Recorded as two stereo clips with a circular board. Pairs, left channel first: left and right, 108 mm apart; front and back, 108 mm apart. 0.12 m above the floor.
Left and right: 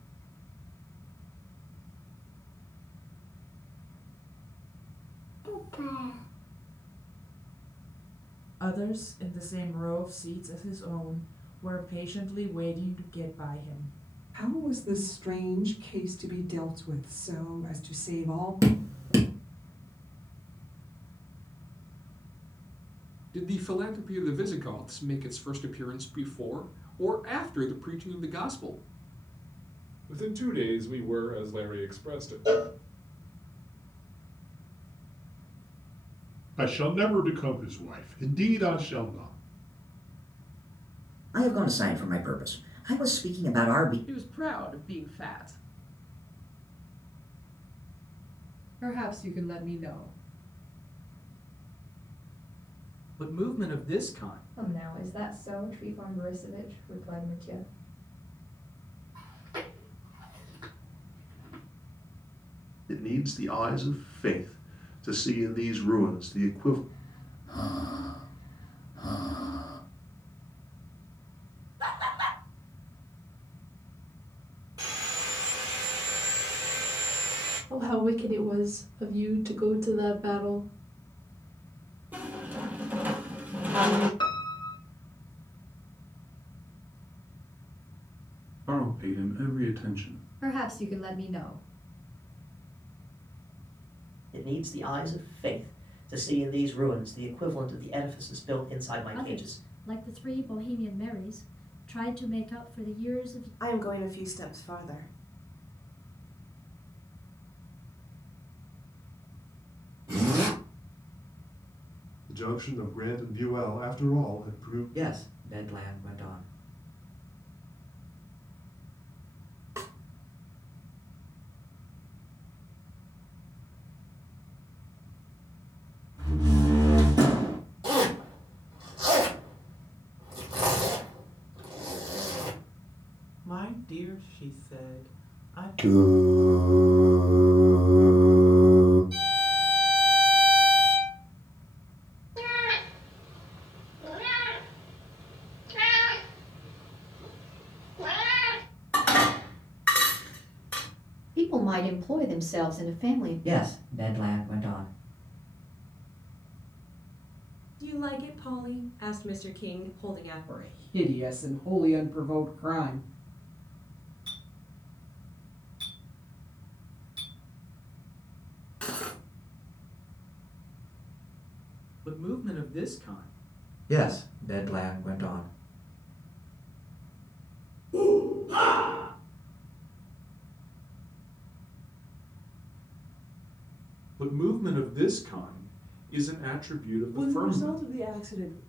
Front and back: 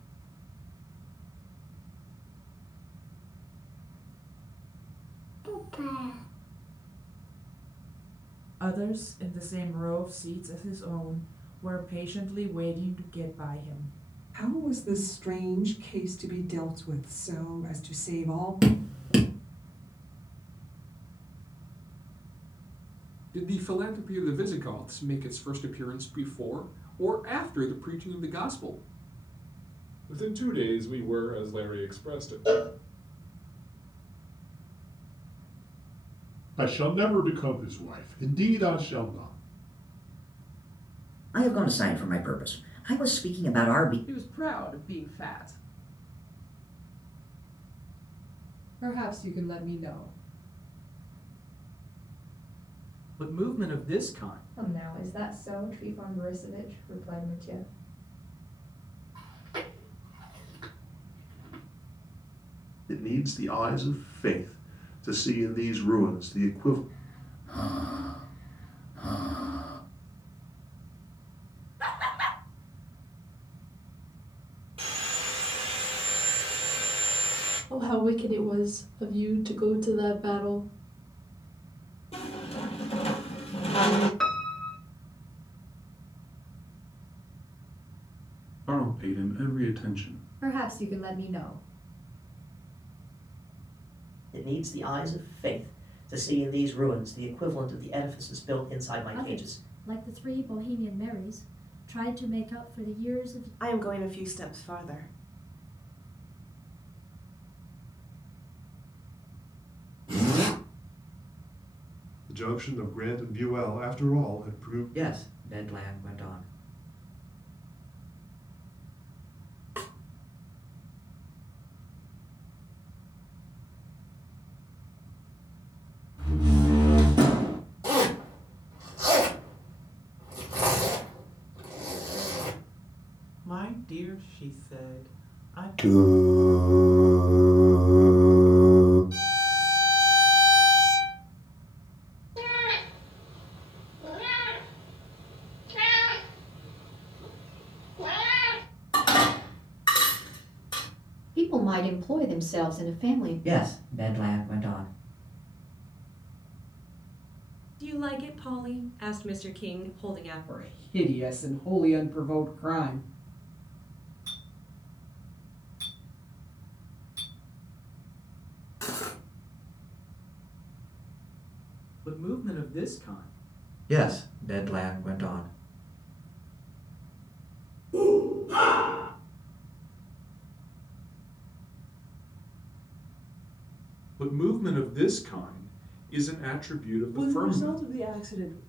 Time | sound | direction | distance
5.4 | a child speaking | 90° left | 0.9 m
8.6 | a woman speaking | 130° left | 1.4 m
14.3 | a woman speaking | 125° right | 3 m
18.6 | dripping | 105° right | 1.4 m
23.3 | a man speaking | straight behind | 1.2 m
30.1 | a man speaking | 145° right | 2 m
32.5 | a cowbell | 140° right | 2.5 m
36.6 | a man speaking | 170° right | 2 m
41.3 | a man speaking | 65° right | 1.3 m
44.1 | a woman speaking | 5° left | 1.2 m
48.8 | a woman speaking | 165° right | 2.5 m
53.2 | a man speaking | 125° left | 1.3 m
54.6 | a woman speaking | 125° right | 3 m
59.1 | chewing | 135° right | 2.5 m
62.9 | a man speaking | 20° left | 1.3 m
66.9 | breathing | 70° left | 0.9 m
71.8 | laughter | 105° right | 1.8 m
74.8 | sawing | 145° right | 1.9 m
77.7 | a woman speaking | 145° right | 2 m
82.1 | a squeak | 15° right | 0.9 m
84.2 | a piano | 85° left | 0.6 m
88.7 | a man speaking | 100° right | 1.5 m
90.4 | a woman speaking | straight behind | 1.3 m
94.3 | a man speaking | 125° right | 2.5 m
99.1 | a woman speaking | 165° left | 1.6 m
103.6 | a woman speaking | 75° left | 1.2 m
110.1 | a zipper | 140° right | 3.5 m
112.3 | a man speaking | 80° left | 1.6 m
114.9 | a man speaking | 110° right | 2 m
119.8 | a snare drum | 125° right | 0.7 m
126.2 | a door slam | 135° right | 1.7 m
127.8 | a zipper | 125° right | 3 m
133.4 | a woman speaking | 100° left | 1.4 m
135.8 | singing | 85° right | 1.0 m
139.1 | a violin | 125° right | 3 m
142.4 | a cat meowing | 155° right | 1.9 m
148.9 | dishes clattering | 15° left | 1.3 m
151.3 | a woman speaking | 150° right | 3 m
153.4 | a man speaking | 120° right | 2.5 m
157.8 | a woman speaking | 95° left | 1.2 m
160.5 | a woman speaking | 85° right | 1.8 m
164.3 | a clink | 120° right | 3 m
168.8 | cutlery clinking | 25° left | 0.7 m
172.1 | a man speaking | 10° right | 1.4 m
173.9 | a man speaking | 100° left | 1.3 m
177.9 | a shout | 120° right | 2.5 m
184.2 | a man speaking | 85° right | 1.7 m
187.1 | a woman speaking | 155° right | 2.5 m